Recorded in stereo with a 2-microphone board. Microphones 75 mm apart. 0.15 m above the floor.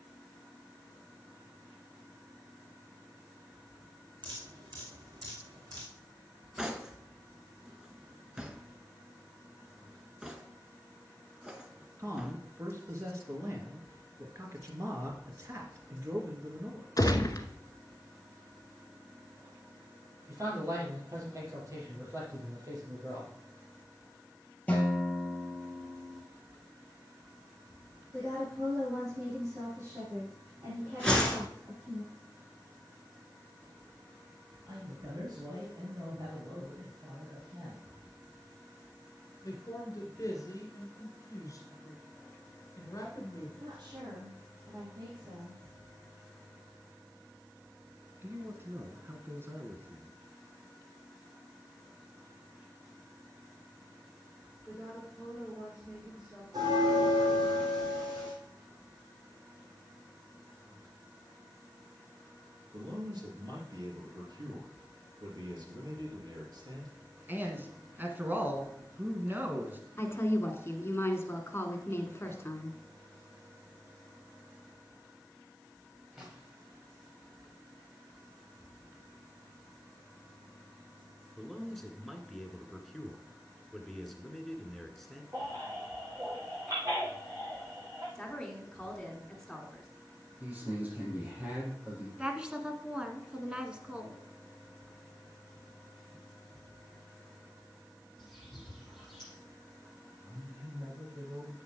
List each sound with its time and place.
4.2 s dripping: 75° right (ahead or behind), 3 m
6.6 s cutlery clinking: 10° right (ahead or behind), 0.9 m
12.0 s a man speaking: 40° right (ahead or behind), 2 m
17.0 s a gunshot: 50° left (ahead or behind), 1.0 m
20.3 s a man speaking: 45° right (ahead or behind), 5.5 m
24.7 s a guitar: 20° left (ahead or behind), 2.5 m
28.1 s a woman speaking: 35° right (ahead or behind), 5.5 m
31.0 s a whoosh: 15° left (ahead or behind), 2 m
34.7 s a woman speaking: 65° right (ahead or behind), 4 m
39.4 s a man speaking: 45° left (ahead or behind), 1.8 m
43.6 s a woman speaking: 65° right (ahead or behind), 4.5 m
48.2 s a man speaking: 30° right (ahead or behind), 1.4 m
54.6 s a woman speaking: 10° right (ahead or behind), 5.5 m
56.5 s a bell: 60° right (ahead or behind), 5.5 m
62.7 s a man speaking: 65° right (ahead or behind), 3.5 m
67.3 s a man speaking: 25° right (ahead or behind), 1.6 m
70.0 s a woman speaking: 30° left (ahead or behind), 1.3 m
76.2 s a splash: 10° right (ahead or behind), 5.5 m
81.4 s a man speaking: centre (ahead or behind), 1.5 m
85.3 s a baby crying: 45° right (ahead or behind), 6 m
88.2 s a woman speaking: 5° left (ahead or behind), 1.7 m
90.4 s a man speaking: 20° right (ahead or behind), 5 m
92.2 s a woman speaking: 15° right (ahead or behind), 1.3 m
98.2 s a bird: 5° right (ahead or behind), 5 m
100.2 s a man speaking: 40° right (ahead or behind), 5.5 m